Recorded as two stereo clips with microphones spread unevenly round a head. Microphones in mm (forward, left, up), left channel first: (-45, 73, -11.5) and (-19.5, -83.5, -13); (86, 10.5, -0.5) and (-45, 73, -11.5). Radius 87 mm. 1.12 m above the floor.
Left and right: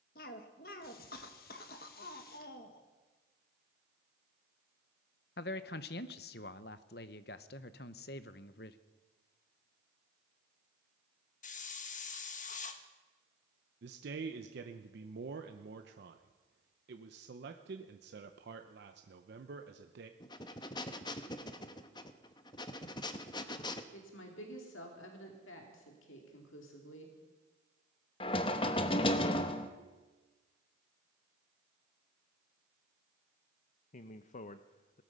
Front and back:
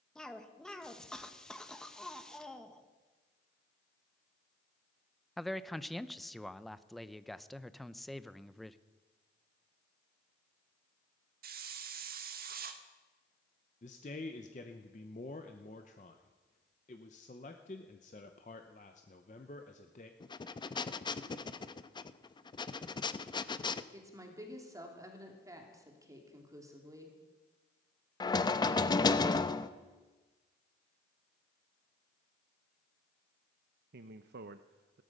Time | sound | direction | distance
0.1 | a cough | 60° left | 1.6 m
5.4 | a man speaking | 65° left | 0.7 m
11.4 | a hiss | 140° left | 1.3 m
13.8 | a man speaking | 75° right | 0.8 m
20.2 | breathing | 35° left | 0.7 m
23.9 | a woman speaking | 85° left | 2.5 m
28.2 | knocking | 35° left | 0.7 m
33.9 | a man speaking | 145° left | 0.6 m